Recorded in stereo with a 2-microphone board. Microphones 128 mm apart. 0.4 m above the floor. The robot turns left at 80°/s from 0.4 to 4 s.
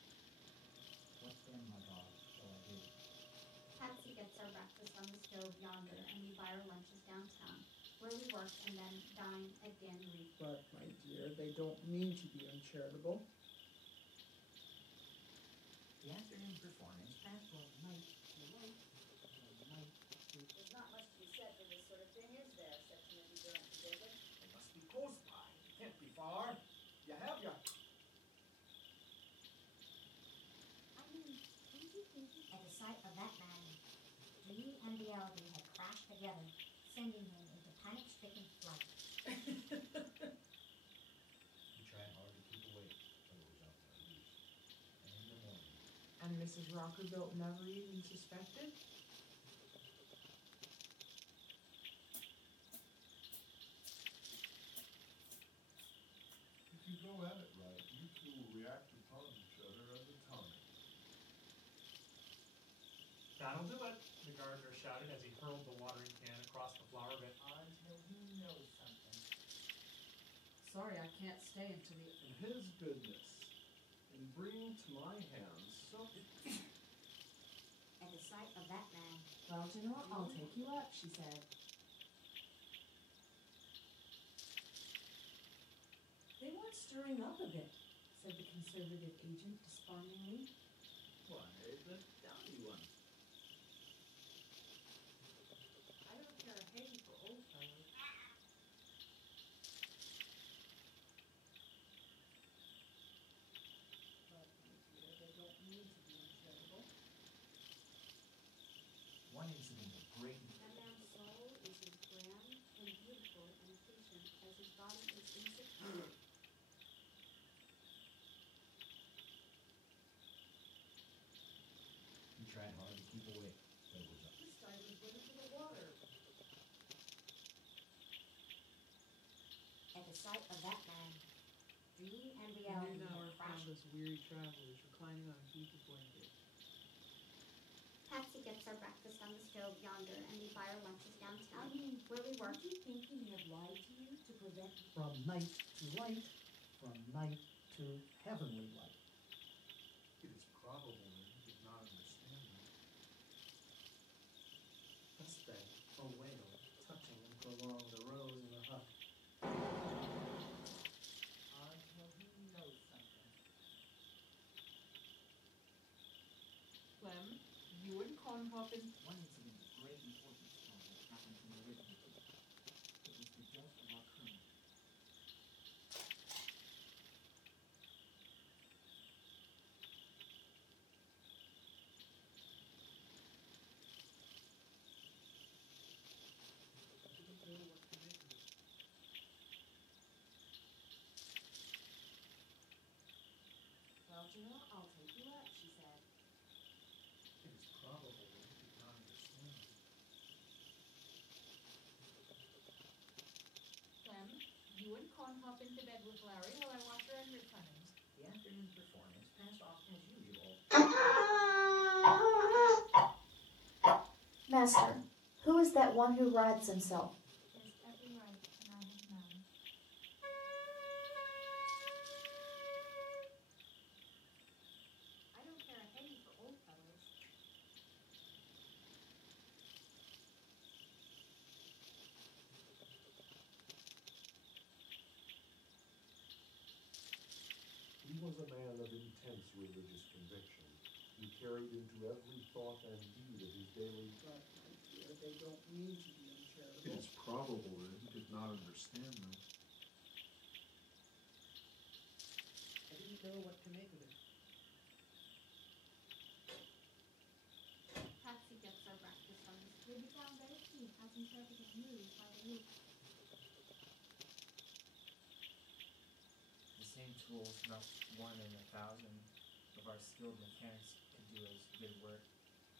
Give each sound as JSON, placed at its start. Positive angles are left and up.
{"t": 1.2, "sound": "a man speaking", "azimuth_deg": -155, "distance_m": 1.7}
{"t": 3.8, "sound": "a woman speaking", "side_deg": -15, "distance_m": 1.6}
{"t": 10.4, "sound": "a woman speaking", "side_deg": 45, "distance_m": 1.2}
{"t": 16.0, "sound": "a man speaking", "side_deg": 20, "distance_m": 1.4}
{"t": 17.5, "sound": "a man speaking", "side_deg": 40, "distance_m": 1.6}
{"t": 20.6, "sound": "a woman speaking", "side_deg": -25, "distance_m": 1.1}
{"t": 24.4, "sound": "a man speaking", "side_deg": -20, "distance_m": 1.0}
{"t": 27.7, "sound": "chewing", "side_deg": -45, "distance_m": 0.6}
{"t": 31.0, "sound": "a woman speaking", "side_deg": 5, "distance_m": 0.8}
{"t": 32.5, "sound": "a woman speaking", "side_deg": 40, "distance_m": 1.6}
{"t": 39.2, "sound": "a giggle", "side_deg": 25, "distance_m": 1.1}
{"t": 41.8, "sound": "a man speaking", "side_deg": 0, "distance_m": 1.5}
{"t": 46.2, "sound": "a woman speaking", "side_deg": 15, "distance_m": 1.2}
{"t": 52.1, "sound": "a dropped coin", "side_deg": -35, "distance_m": 0.7}
{"t": 56.7, "sound": "a man speaking", "side_deg": 25, "distance_m": 1.2}
{"t": 63.4, "sound": "a man speaking", "side_deg": -25, "distance_m": 1.6}
{"t": 67.4, "sound": "a woman speaking", "side_deg": 25, "distance_m": 1.7}
{"t": 70.6, "sound": "a woman speaking", "side_deg": -25, "distance_m": 1.5}
{"t": 72.2, "sound": "a man speaking", "side_deg": 30, "distance_m": 0.9}
{"t": 76.1, "sound": "a sneeze", "side_deg": -20, "distance_m": 0.9}
{"t": 78.0, "sound": "a woman speaking", "side_deg": 25, "distance_m": 0.8}
{"t": 79.5, "sound": "a woman speaking", "side_deg": -35, "distance_m": 1.3}
{"t": 86.4, "sound": "a woman speaking", "side_deg": 55, "distance_m": 1.3}
{"t": 91.3, "sound": "a man speaking", "side_deg": 25, "distance_m": 1.0}
{"t": 96.0, "sound": "a woman speaking", "side_deg": 35, "distance_m": 1.7}
{"t": 97.9, "sound": "a cat meowing", "side_deg": -70, "distance_m": 0.5}
{"t": 104.3, "sound": "a woman speaking", "side_deg": 30, "distance_m": 1.9}
{"t": 109.3, "sound": "a man speaking", "side_deg": 30, "distance_m": 1.7}
{"t": 110.6, "sound": "a woman speaking", "side_deg": 10, "distance_m": 1.1}
{"t": 115.8, "sound": "a gasp", "side_deg": 60, "distance_m": 0.7}
{"t": 122.4, "sound": "a man speaking", "side_deg": 35, "distance_m": 1.6}
{"t": 124.4, "sound": "a woman speaking", "side_deg": 25, "distance_m": 1.4}
{"t": 129.9, "sound": "a woman speaking", "side_deg": 45, "distance_m": 1.2}
{"t": 132.7, "sound": "a woman speaking", "side_deg": 5, "distance_m": 0.8}
{"t": 138.1, "sound": "a woman speaking", "side_deg": 0, "distance_m": 0.9}
{"t": 141.6, "sound": "a woman speaking", "side_deg": 10, "distance_m": 1.1}
{"t": 144.9, "sound": "a man speaking", "side_deg": 10, "distance_m": 1.1}
{"t": 150.2, "sound": "a man speaking", "side_deg": -20, "distance_m": 1.4}
{"t": 155.2, "sound": "a man speaking", "side_deg": -25, "distance_m": 0.9}
{"t": 159.4, "sound": "an explosion", "side_deg": 20, "distance_m": 0.6}
{"t": 161.5, "sound": "a woman speaking", "side_deg": 30, "distance_m": 1.8}
{"t": 167.0, "sound": "a woman speaking", "side_deg": -5, "distance_m": 0.8}
{"t": 169.0, "sound": "a man speaking", "side_deg": -30, "distance_m": 1.5}
{"t": 175.9, "sound": "a camera shutter", "side_deg": 35, "distance_m": 1.1}
{"t": 187.1, "sound": "a man speaking", "side_deg": 25, "distance_m": 1.0}
{"t": 194.1, "sound": "a woman speaking", "side_deg": 20, "distance_m": 0.9}
{"t": 197.4, "sound": "a man speaking", "side_deg": 40, "distance_m": 1.5}
{"t": 204.1, "sound": "a woman speaking", "side_deg": 0, "distance_m": 1.0}
{"t": 208.2, "sound": "a man speaking", "side_deg": 25, "distance_m": 1.5}
{"t": 210.7, "sound": "a scream", "side_deg": 20, "distance_m": 1.6}
{"t": 212.0, "sound": "ticking", "side_deg": 30, "distance_m": 1.4}
{"t": 214.5, "sound": "a woman speaking", "side_deg": 25, "distance_m": 1.4}
{"t": 217.5, "sound": "a woman speaking", "side_deg": -20, "distance_m": 1.6}
{"t": 220.2, "sound": "a flute", "side_deg": 45, "distance_m": 0.6}
{"t": 225.3, "sound": "a woman speaking", "side_deg": -10, "distance_m": 1.0}
{"t": 227.2, "sound": "a finger snap", "side_deg": 50, "distance_m": 0.9}
{"t": 238.0, "sound": "a man speaking", "side_deg": -30, "distance_m": 1.1}
{"t": 244.2, "sound": "a woman speaking", "side_deg": -25, "distance_m": 1.1}
{"t": 246.8, "sound": "a man speaking", "side_deg": 15, "distance_m": 0.7}
{"t": 252.9, "sound": "a man speaking", "side_deg": -25, "distance_m": 1.2}
{"t": 256.5, "sound": "a microwave", "side_deg": 25, "distance_m": 0.8}
{"t": 258.2, "sound": "a woman speaking", "side_deg": -15, "distance_m": 0.8}
{"t": 259.9, "sound": "a woman speaking", "side_deg": 35, "distance_m": 1.7}
{"t": 266.8, "sound": "a man speaking", "side_deg": 45, "distance_m": 1.5}